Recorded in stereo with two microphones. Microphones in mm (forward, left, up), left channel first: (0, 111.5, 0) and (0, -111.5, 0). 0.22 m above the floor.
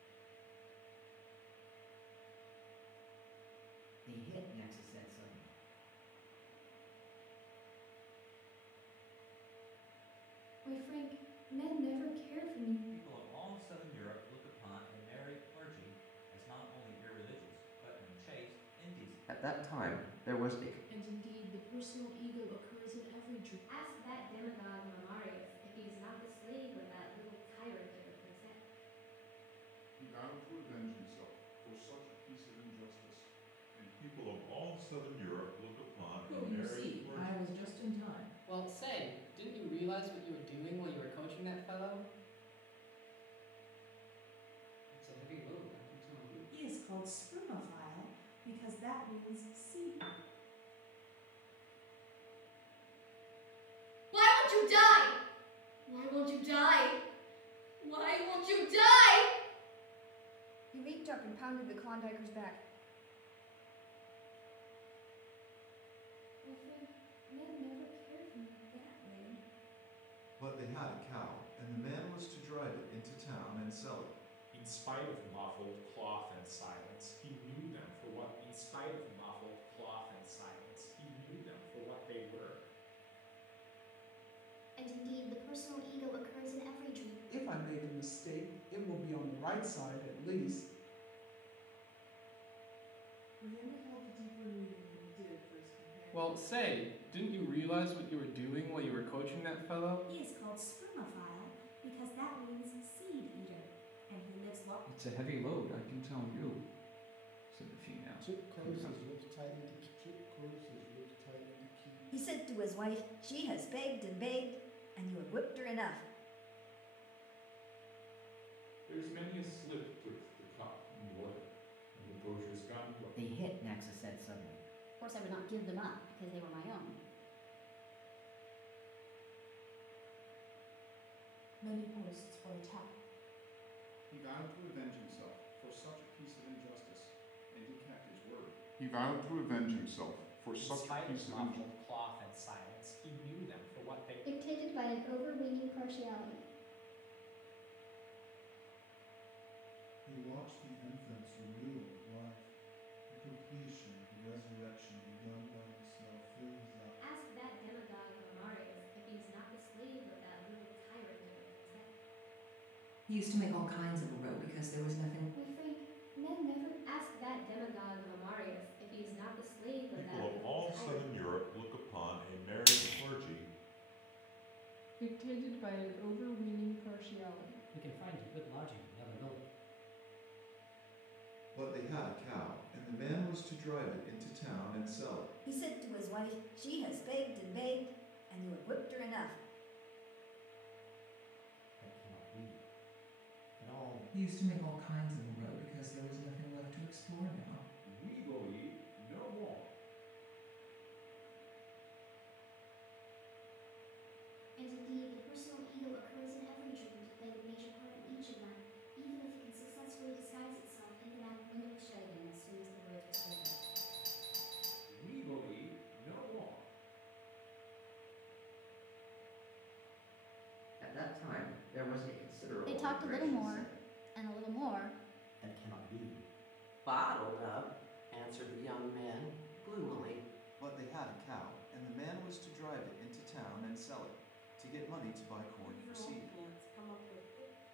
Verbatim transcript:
Tem Nexus sensor. Why, Frank, men never cared for me. People of all southern Europe look upon a married clergy as not only irreligious, but unchaste, indecent. At that time, there was a... And indeed, the personal ego occurs in every Jew. Ask that demagogue Mamarius if he is not the slave of that little tyrant of a princess. He vowed to avenge himself for such a piece of injustice. And people of all southern Europe look upon a married clergy. I was just in time. Well, say, didn't you realize what you were doing while you were coaching that fellow? It's a heavy load, I can tell you. He is called spermophile because that means seed. Why won't you die? Why won't you die? Why won't you die? He leaped up and pounded the Klondiker's back. I think men never cared for me that way. But they had a cow, and the man was to drive it into town and sell it. In spite of muffled cloth and silence, he knew them for what. In spite of muffled cloth and silence, he knew them for what they were. And indeed, the personal ego occurs in every dream. If I made a mistake, it will be on the right side at least. Vienna held a deeper meaning than he did for his companion. Well, say, didn't you realize what you were doing while you were coaching that fellow? He is called spermophile because that means seed eater, and he lives long. It's a heavy load, I can tell you, said the female. Chip closed his lips tightly to keep. Chip closed his lips tightly to keep. He said to his wife, "She has begged and begged, and you have whipped her enough." There's many a slip with the cup and water, and the poacher's gun. They hit, Naxa said suddenly. Of course I would not give them up, because they were my own. Many posts for attack. He vowed to avenge himself for such a piece of injustice, and he kept his word. He vowed to avenge himself for In such a piece of injustice. Cloth and silence, he knew them for what they dictated by an overweening partiality. He watched the infant's renewal of life, the completion of the resurrection of the young lights now fills out. Ask that demagogue Mamarius if he is not the slave of that little tyrant of a princess. He used to make all kinds of a row because there was nothing. My friend, men never ask that demagogue Mamarius if he is not the slave of that little tyrant. People of all southern Europe look upon a married clergy dictated by an overweening partiality. We can find you good lodging in another building. But they had a cow, and the man was to drive it into town and sell it. He said to his wife, "She has begged and begged, and you have whipped her enough." That cannot be. And all he used to make all kinds of a row because there was nothing left to explore now. We believe no more. And indeed, the personal ego occurs in every dream to play the major part in each of them, even if it can successfully disguise itself in the back window shut again as soon as the words are spoken. We believe no more. At that time, there was a considerable... They talked a little more, and a little more. That cannot be. Bottled up, answered the young man, gloomily. But they had a cow, and the man was to drive it into town and sell it, to get money to buy corn for seed.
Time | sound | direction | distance
4.1 | a man speaking | 35° right (ahead or behind) | 3 m
10.7 | a woman speaking | centre (ahead or behind) | 1.9 m
12.9 | a man speaking | 10° left (ahead or behind) | 1.5 m
19.3 | a man speaking | 10° left (ahead or behind) | 1.0 m
20.9 | a woman speaking | 35° right (ahead or behind) | 2.5 m
23.7 | a woman speaking | 10° left (ahead or behind) | 2.5 m
30.0 | a man speaking | 5° right (ahead or behind) | 3.5 m
34.0 | a man speaking | 45° right (ahead or behind) | 3 m
36.3 | a woman speaking | 65° right (ahead or behind) | 2.5 m
38.5 | a man speaking | 25° left (ahead or behind) | 1.1 m
44.9 | a man speaking | 45° right (ahead or behind) | 3.5 m
46.5 | a woman speaking | 55° right (ahead or behind) | 3 m
50.0 | a piano | 35° right (ahead or behind) | 1.1 m
54.1 | a shout | 55° right (ahead or behind) | 3.5 m
60.7 | a woman speaking | 5° right (ahead or behind) | 1.0 m
66.4 | a woman speaking | 25° right (ahead or behind) | 4 m
70.4 | a man speaking | 10° left (ahead or behind) | 2.5 m
74.5 | a man speaking | 35° right (ahead or behind) | 1.8 m
78.4 | a man speaking | 60° right (ahead or behind) | 2 m
84.8 | a woman speaking | 5° left (ahead or behind) | 2.0 m
87.3 | a woman speaking | 20° left (ahead or behind) | 1.3 m
93.4 | a woman speaking | 35° right (ahead or behind) | 2.5 m
96.1 | a man speaking | 10° left (ahead or behind) | 1.0 m
100.1 | a woman speaking | 55° right (ahead or behind) | 1.7 m
104.9 | a man speaking | 15° right (ahead or behind) | 1.0 m
108.2 | a man speaking | 20° right (ahead or behind) | 1.0 m
110.0 | a man speaking | 30° right (ahead or behind) | 1.3 m
112.1 | a woman speaking | 5° left (ahead or behind) | 1.0 m
118.9 | a man speaking | 45° right (ahead or behind) | 4 m
123.2 | a man speaking | 10° left (ahead or behind) | 1.0 m
125.0 | a woman speaking | 20° right (ahead or behind) | 1.1 m
131.6 | a woman speaking | 15° left (ahead or behind) | 1.7 m
134.1 | a man speaking | 40° right (ahead or behind) | 1.9 m
138.8 | a man speaking | 5° left (ahead or behind) | 1.1 m
140.6 | a man speaking | 5° left (ahead or behind) | 1.8 m
144.2 | a woman speaking | 25° right (ahead or behind) | 1.2 m
150.1 | a man speaking | 65° right (ahead or behind) | 3.5 m
157.0 | a woman speaking | 20° right (ahead or behind) | 3.5 m
163.1 | a woman speaking | 50° right (ahead or behind) | 2.5 m
165.3 | a woman speaking | 35° right (ahead or behind) | 1.3 m
166.8 | a woman speaking | 20° right (ahead or behind) | 4 m
170.0 | a man speaking | 25° left (ahead or behind) | 1.1 m
172.7 | frying | 25° left (ahead or behind) | 0.5 m
175.0 | a woman speaking | 15° left (ahead or behind) | 1.0 m
177.7 | a man speaking | 35° left (ahead or behind) | 1.3 m
181.6 | a man speaking | 55° right (ahead or behind) | 3 m
185.5 | a woman speaking | 20° left (ahead or behind) | 1.1 m
191.8 | a man speaking | 25° left (ahead or behind) | 1.7 m
194.1 | a woman speaking | 60° right (ahead or behind) | 4 m
197.8 | a man speaking | 55° right (ahead or behind) | 3.5 m
204.6 | a woman speaking | centre (ahead or behind) | 3 m
211.4 | a woman speaking | 55° right (ahead or behind) | 2.5 m
213.1 | a doorbell | 35° right (ahead or behind) | 3 m
214.9 | a man speaking | 55° right (ahead or behind) | 2.5 m
220.8 | a man speaking | 5° right (ahead or behind) | 4 m
222.7 | a woman speaking | centre (ahead or behind) | 1.0 m
225.4 | a man speaking | 20° right (ahead or behind) | 2 m
226.9 | a woman speaking | 10° left (ahead or behind) | 1.5 m
230.6 | a man speaking | 15° left (ahead or behind) | 1.1 m
235.6 | a woman speaking | 25° left (ahead or behind) | 1.5 m